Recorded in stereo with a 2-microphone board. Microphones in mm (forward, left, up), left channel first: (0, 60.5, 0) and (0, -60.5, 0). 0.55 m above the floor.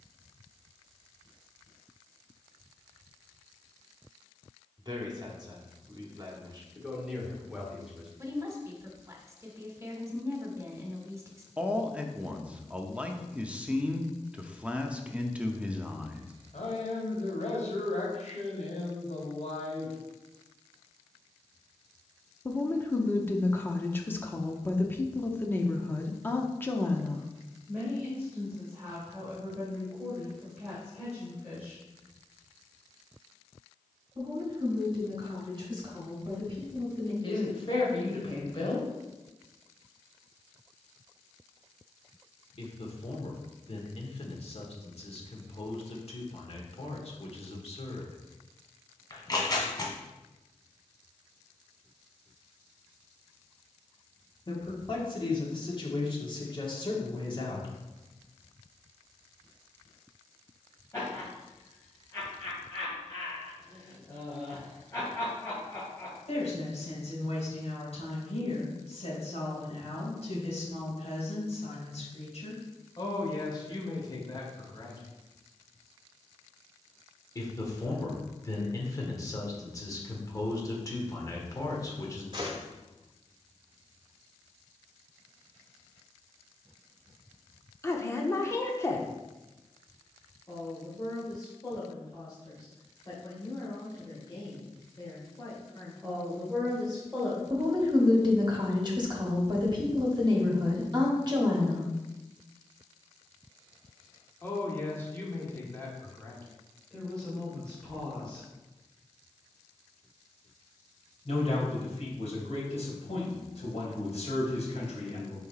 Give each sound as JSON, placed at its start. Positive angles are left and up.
{"t": 4.8, "sound": "a man speaking", "side_deg": -35, "distance_m": 1.3}
{"t": 6.8, "sound": "a man speaking", "side_deg": -5, "distance_m": 1.4}
{"t": 8.2, "sound": "a woman speaking", "side_deg": -20, "distance_m": 1.4}
{"t": 11.6, "sound": "a man speaking", "side_deg": -10, "distance_m": 0.6}
{"t": 16.5, "sound": "a man speaking", "side_deg": 75, "distance_m": 2.0}
{"t": 22.4, "sound": "a woman speaking", "side_deg": 15, "distance_m": 0.6}
{"t": 27.7, "sound": "a woman speaking", "side_deg": -10, "distance_m": 2.5}
{"t": 34.1, "sound": "a woman speaking", "side_deg": -35, "distance_m": 2.5}
{"t": 37.2, "sound": "a woman speaking", "side_deg": 40, "distance_m": 2.5}
{"t": 42.6, "sound": "a man speaking", "side_deg": 55, "distance_m": 1.2}
{"t": 49.1, "sound": "tearing paper", "side_deg": 30, "distance_m": 1.5}
{"t": 54.5, "sound": "a man speaking", "side_deg": 40, "distance_m": 1.4}
{"t": 60.9, "sound": "laughter", "side_deg": 20, "distance_m": 2.5}
{"t": 66.3, "sound": "a woman speaking", "side_deg": 60, "distance_m": 3.0}
{"t": 73.0, "sound": "a man speaking", "side_deg": 35, "distance_m": 1.9}
{"t": 77.3, "sound": "a man speaking", "side_deg": 25, "distance_m": 1.3}
{"t": 82.3, "sound": "a gunshot", "side_deg": -40, "distance_m": 1.4}
{"t": 87.8, "sound": "a woman speaking", "side_deg": 25, "distance_m": 1.0}
{"t": 90.5, "sound": "a woman speaking", "side_deg": 35, "distance_m": 2.0}
{"t": 96.0, "sound": "a woman speaking", "side_deg": 0, "distance_m": 1.7}
{"t": 97.5, "sound": "a woman speaking", "side_deg": -35, "distance_m": 1.3}
{"t": 104.4, "sound": "a man speaking", "side_deg": 20, "distance_m": 1.4}
{"t": 106.9, "sound": "a woman speaking", "side_deg": 5, "distance_m": 2.0}
{"t": 111.2, "sound": "a man speaking", "side_deg": 60, "distance_m": 2.5}